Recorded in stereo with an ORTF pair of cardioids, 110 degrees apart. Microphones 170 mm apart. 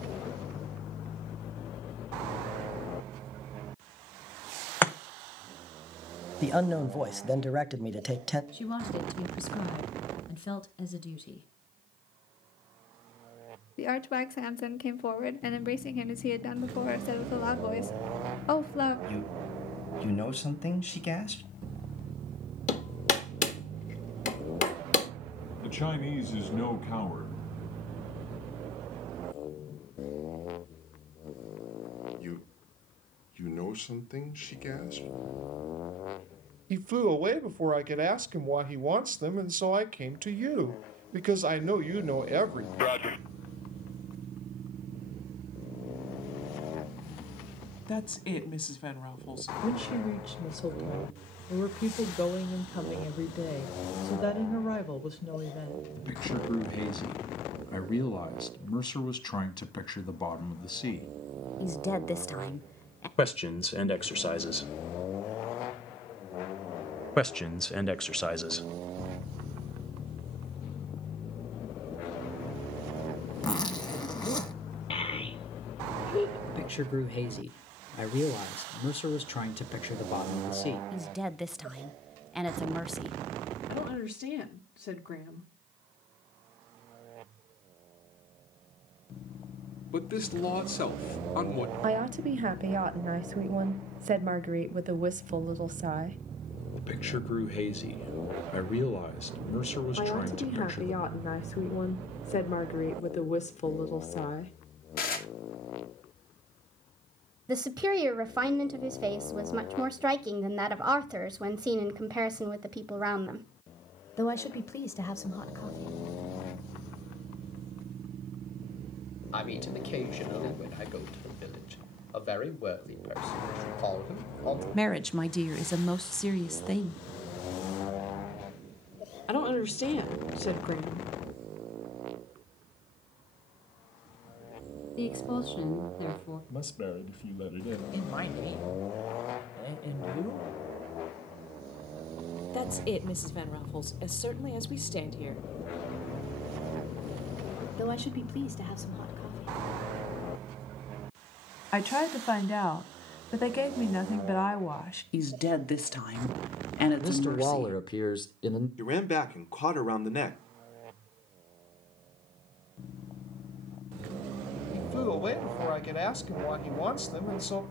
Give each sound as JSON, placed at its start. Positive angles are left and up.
{"t": 4.8, "sound": "chopping", "azimuth_deg": 10, "distance_m": 0.7}
{"t": 6.4, "sound": "a man speaking", "azimuth_deg": 0, "distance_m": 0.7}
{"t": 8.5, "sound": "a woman speaking", "azimuth_deg": 30, "distance_m": 1.7}
{"t": 13.8, "sound": "a woman speaking", "azimuth_deg": 60, "distance_m": 0.6}
{"t": 19.1, "sound": "a man speaking", "azimuth_deg": 40, "distance_m": 1.5}
{"t": 22.7, "sound": "hammering", "azimuth_deg": 45, "distance_m": 1.1}
{"t": 25.6, "sound": "a man speaking", "azimuth_deg": 45, "distance_m": 1.6}
{"t": 32.2, "sound": "a man speaking", "azimuth_deg": 50, "distance_m": 1.0}
{"t": 36.7, "sound": "a man speaking", "azimuth_deg": -55, "distance_m": 0.5}
{"t": 42.8, "sound": "a man speaking", "azimuth_deg": 50, "distance_m": 0.5}
{"t": 47.9, "sound": "a woman speaking", "azimuth_deg": 30, "distance_m": 1.2}
{"t": 49.6, "sound": "a woman speaking", "azimuth_deg": 35, "distance_m": 1.0}
{"t": 56.0, "sound": "a man speaking", "azimuth_deg": 25, "distance_m": 1.2}
{"t": 61.6, "sound": "a woman speaking", "azimuth_deg": 15, "distance_m": 0.7}
{"t": 63.2, "sound": "a man speaking", "azimuth_deg": 35, "distance_m": 0.9}
{"t": 67.2, "sound": "a man speaking", "azimuth_deg": 5, "distance_m": 0.6}
{"t": 73.4, "sound": "a zipper", "azimuth_deg": 25, "distance_m": 1.2}
{"t": 74.9, "sound": "a child speaking", "azimuth_deg": 35, "distance_m": 0.8}
{"t": 76.5, "sound": "a man speaking", "azimuth_deg": 35, "distance_m": 0.7}
{"t": 80.9, "sound": "a woman speaking", "azimuth_deg": 0, "distance_m": 0.7}
{"t": 83.7, "sound": "a woman speaking", "azimuth_deg": 60, "distance_m": 1.2}
{"t": 89.9, "sound": "a man speaking", "azimuth_deg": 55, "distance_m": 0.9}
{"t": 91.8, "sound": "a woman speaking", "azimuth_deg": -50, "distance_m": 0.5}
{"t": 96.8, "sound": "a man speaking", "azimuth_deg": 40, "distance_m": 0.9}
{"t": 100.0, "sound": "a woman speaking", "azimuth_deg": 45, "distance_m": 0.9}
{"t": 105.0, "sound": "dishes clattering", "azimuth_deg": 60, "distance_m": 1.1}
{"t": 107.5, "sound": "a woman speaking", "azimuth_deg": -10, "distance_m": 0.6}
{"t": 114.2, "sound": "a woman speaking", "azimuth_deg": 15, "distance_m": 0.7}
{"t": 119.3, "sound": "a man speaking", "azimuth_deg": 40, "distance_m": 1.4}
{"t": 124.7, "sound": "a woman speaking", "azimuth_deg": 0, "distance_m": 0.7}
{"t": 129.3, "sound": "a woman speaking", "azimuth_deg": 40, "distance_m": 0.7}
{"t": 135.0, "sound": "a woman speaking", "azimuth_deg": 30, "distance_m": 1.4}
{"t": 136.5, "sound": "a man speaking", "azimuth_deg": 30, "distance_m": 1.1}
{"t": 137.9, "sound": "a man speaking", "azimuth_deg": 20, "distance_m": 0.8}
{"t": 142.5, "sound": "a woman speaking", "azimuth_deg": 30, "distance_m": 0.7}
{"t": 147.8, "sound": "a woman speaking", "azimuth_deg": 40, "distance_m": 0.7}
{"t": 151.7, "sound": "a woman speaking", "azimuth_deg": 15, "distance_m": 0.9}
{"t": 155.1, "sound": "a woman speaking", "azimuth_deg": 65, "distance_m": 0.7}
{"t": 157.0, "sound": "a man speaking", "azimuth_deg": 25, "distance_m": 0.6}
{"t": 158.8, "sound": "a man speaking", "azimuth_deg": 45, "distance_m": 0.9}
{"t": 164.7, "sound": "a man speaking", "azimuth_deg": 35, "distance_m": 1.1}